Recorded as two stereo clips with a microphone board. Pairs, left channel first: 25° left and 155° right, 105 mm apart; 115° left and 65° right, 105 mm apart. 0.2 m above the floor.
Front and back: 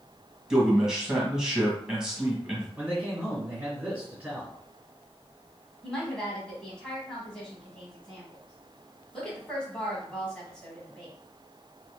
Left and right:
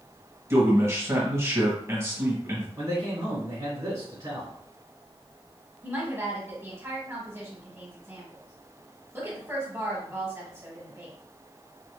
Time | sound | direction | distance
0.5 | a man speaking | 80° right | 1.5 m
2.8 | a man speaking | 90° right | 1.8 m
5.8 | a woman speaking | 50° right | 1.5 m